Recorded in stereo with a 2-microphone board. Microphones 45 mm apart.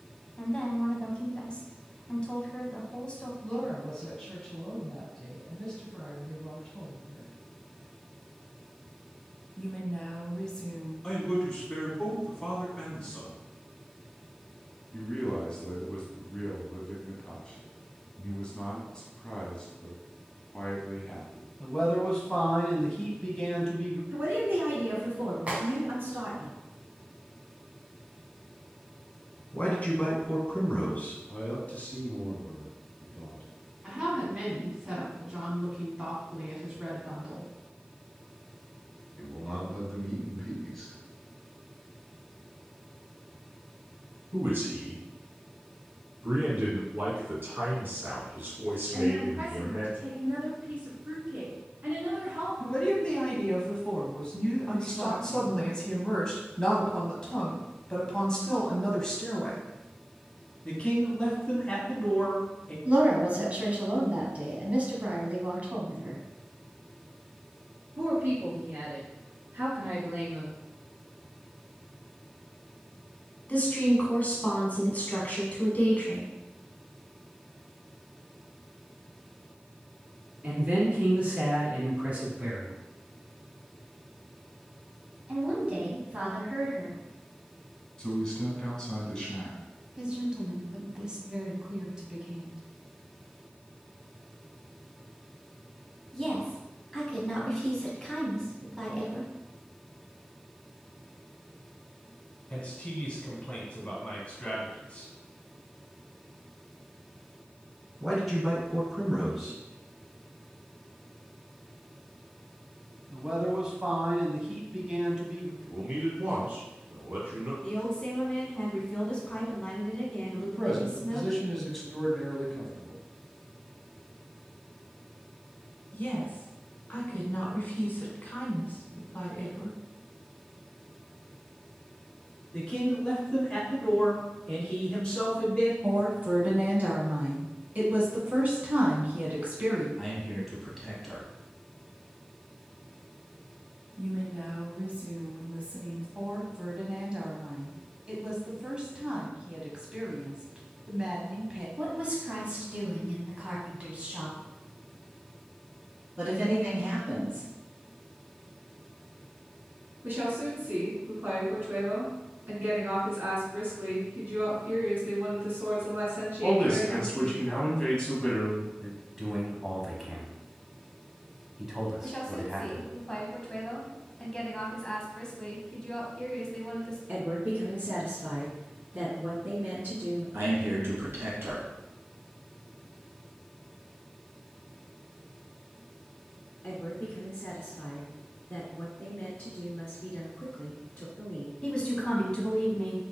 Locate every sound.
0.4 s a woman speaking: 25° left (ahead or behind), 1.0 m
3.4 s a woman speaking: 15° left (ahead or behind), 2 m
9.6 s a woman speaking: 15° left (ahead or behind), 1.1 m
11.0 s a man speaking: 15° left (ahead or behind), 1.6 m
14.9 s a man speaking: 20° left (ahead or behind), 1.1 m
21.6 s a man speaking: 15° left (ahead or behind), 1.0 m
24.1 s a woman speaking: 55° right (ahead or behind), 1.8 m
25.5 s a crack: 30° right (ahead or behind), 1.6 m
29.5 s a man speaking: 35° left (ahead or behind), 1.5 m
31.3 s a man speaking: 35° left (ahead or behind), 1.4 m
33.8 s a woman speaking: 10° right (ahead or behind), 2 m
39.2 s a man speaking: 5° left (ahead or behind), 1.5 m
44.3 s a man speaking: 50° right (ahead or behind), 2 m
48.9 s a woman speaking: 45° right (ahead or behind), 2 m
52.6 s a woman speaking: 20° left (ahead or behind), 1.4 m
54.7 s a woman speaking: 15° left (ahead or behind), 1.1 m
60.6 s a man speaking: 20° left (ahead or behind), 1.2 m
62.9 s a woman speaking: 35° right (ahead or behind), 1.2 m
68.0 s a woman speaking: 55° right (ahead or behind), 2.5 m
73.5 s a woman speaking: 35° left (ahead or behind), 1.5 m
80.4 s a man speaking: 30° right (ahead or behind), 2.5 m
85.3 s a woman speaking: 25° right (ahead or behind), 1.5 m
88.0 s a man speaking: 20° left (ahead or behind), 1.9 m
90.0 s a woman speaking: 20° right (ahead or behind), 1.1 m
96.1 s a woman speaking: 5° left (ahead or behind), 1.8 m
102.5 s a man speaking: 30° left (ahead or behind), 1.7 m
108.0 s a man speaking: 5° right (ahead or behind), 2 m
113.1 s a man speaking: 15° right (ahead or behind), 1.0 m
115.6 s a man speaking: 40° right (ahead or behind), 2 m
117.6 s a woman speaking: 20° left (ahead or behind), 1.4 m
120.3 s a man speaking: 5° left (ahead or behind), 1.1 m
125.9 s a woman speaking: 45° left (ahead or behind), 1.4 m
132.5 s a man speaking: 10° left (ahead or behind), 1.7 m
135.8 s a woman speaking: 40° right (ahead or behind), 1.5 m
140.0 s a man speaking: centre (ahead or behind), 1.7 m
144.0 s a woman speaking: 30° right (ahead or behind), 2.5 m
146.2 s a woman speaking: 20° right (ahead or behind), 1.0 m
151.8 s a woman speaking: 30° right (ahead or behind), 1.2 m
156.2 s a woman speaking: 35° right (ahead or behind), 2 m
160.0 s a woman speaking: 45° right (ahead or behind), 2.5 m
166.4 s a man speaking: 20° left (ahead or behind), 1.2 m
168.8 s a man speaking: 10° right (ahead or behind), 1.0 m
172.0 s a woman speaking: 20° left (ahead or behind), 1.0 m
177.1 s a woman speaking: 45° right (ahead or behind), 2 m
180.3 s a man speaking: 60° right (ahead or behind), 2 m
186.6 s a woman speaking: 35° left (ahead or behind), 1.6 m
191.6 s a woman speaking: 25° left (ahead or behind), 1.1 m